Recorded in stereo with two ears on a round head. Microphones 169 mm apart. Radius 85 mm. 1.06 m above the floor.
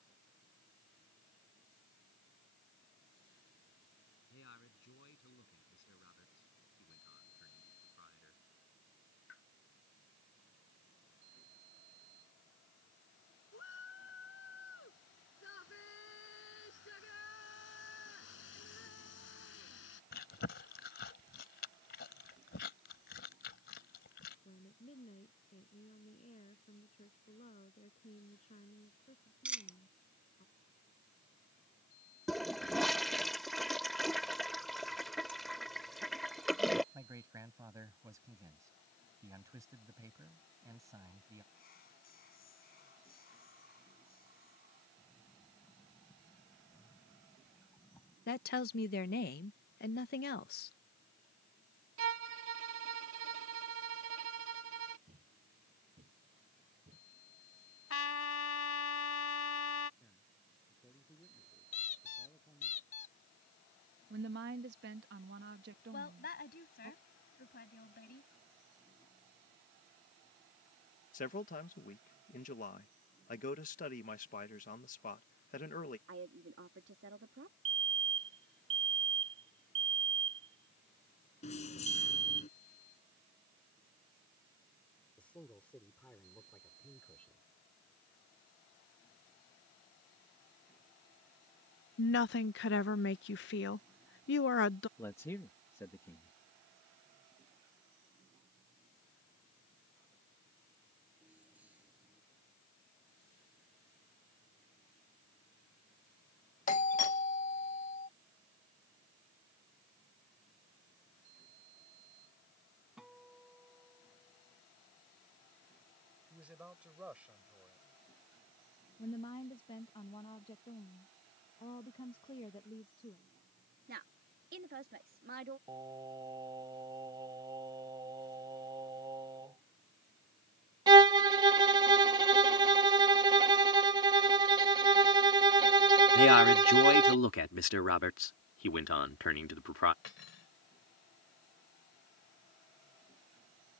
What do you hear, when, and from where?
4.3 s a man speaking: 65° left (ahead or behind)
9.3 s a pop: 65° left (ahead or behind)
13.5 s a shout: 70° left (ahead or behind)
20.1 s chewing: 55° left (ahead or behind)
24.4 s a woman speaking: 35° left (ahead or behind)
29.4 s a dropped coin: 5° right (ahead or behind)
32.3 s a toilet flushing: centre (ahead or behind)
36.9 s a man speaking: 15° right (ahead or behind)
41.5 s whispering: 50° left (ahead or behind)
45.0 s breathing: 15° left (ahead or behind)
48.3 s a woman speaking: 55° left (ahead or behind)
52.0 s a violin: 80° right
55.1 s a thud: 45° right (ahead or behind)
57.9 s a trumpet: 85° left
60.0 s a man speaking: 10° left (ahead or behind)
61.7 s a squeak: 40° left (ahead or behind)
64.1 s a woman speaking: 60° right (ahead or behind)
65.9 s a woman speaking: 55° left (ahead or behind)
71.1 s a man speaking: 45° left (ahead or behind)
76.1 s a woman speaking: 65° right (ahead or behind)
77.7 s a fire alarm: 75° right (ahead or behind)
81.4 s keys jangling: 35° left (ahead or behind)
85.2 s a man speaking: 10° left (ahead or behind)
92.0 s a woman speaking: 60° left (ahead or behind)
95.0 s a man speaking: 15° left (ahead or behind)
101.2 s keys jangling: 10° right (ahead or behind)
106.7 s a doorbell: 40° left (ahead or behind)
113.0 s a guitar: 5° right (ahead or behind)
116.3 s a man speaking: 5° right (ahead or behind)
119.0 s a woman speaking: 25° left (ahead or behind)
123.9 s a woman speaking: 50° right (ahead or behind)
125.7 s singing: 20° right (ahead or behind)
130.9 s a violin: 20° right (ahead or behind)
136.2 s a man speaking: 80° left
140.0 s cutlery clinking: 70° left (ahead or behind)